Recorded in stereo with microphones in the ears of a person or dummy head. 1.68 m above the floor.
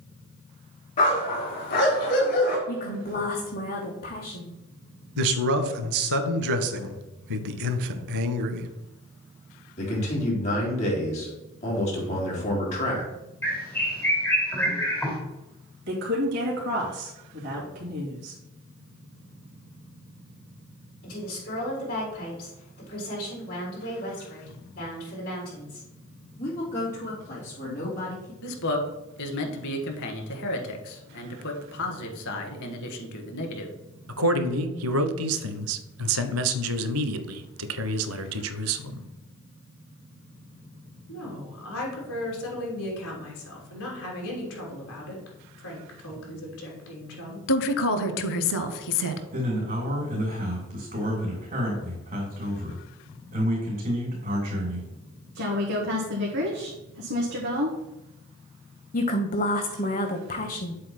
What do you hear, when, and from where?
1.0 s a dog barking: 45° left (ahead or behind), 1.7 m; by 2.6 s 60° left (ahead or behind), 2 m
2.7 s a woman speaking: 50° left (ahead or behind), 1.5 m
5.2 s a man speaking: 70° right (ahead or behind), 1.0 m
9.8 s a man speaking: 40° left (ahead or behind), 3 m
13.4 s a bird: 15° left (ahead or behind), 2.5 m
15.9 s a woman speaking: 55° right (ahead or behind), 2.5 m
21.0 s a woman speaking: 50° left (ahead or behind), 4.5 m
26.4 s a woman speaking: 45° left (ahead or behind), 3 m
28.4 s a man speaking: 65° left (ahead or behind), 1.2 m
34.1 s a man speaking: 90° right, 0.8 m
41.1 s a woman speaking: 85° left, 3 m
47.5 s a woman speaking: 70° left (ahead or behind), 0.7 m
49.3 s a man speaking: 35° right (ahead or behind), 3 m
55.4 s a woman speaking: 55° right (ahead or behind), 1.4 m
58.9 s a woman speaking: 40° left (ahead or behind), 1.0 m